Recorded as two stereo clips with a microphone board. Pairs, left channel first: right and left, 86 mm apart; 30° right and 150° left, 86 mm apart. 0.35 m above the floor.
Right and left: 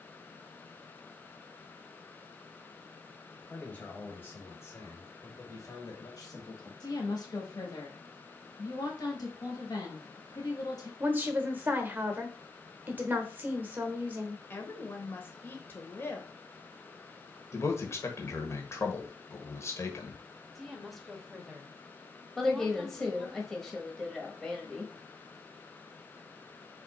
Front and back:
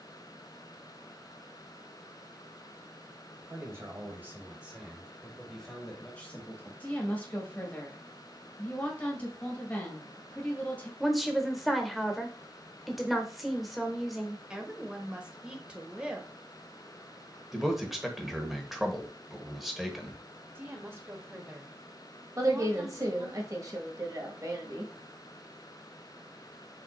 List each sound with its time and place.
3.4 s a man speaking: 160° right, 2 m; by 6.7 s 85° right, 1.7 m
6.8 s a woman speaking: 100° right, 1.5 m
11.0 s a woman speaking: 60° left, 0.9 m
14.5 s a woman speaking: 135° right, 1.0 m
17.5 s a man speaking: 125° right, 1.1 m
20.6 s a woman speaking: 175° right, 1.1 m
22.4 s a woman speaking: 175° right, 1.5 m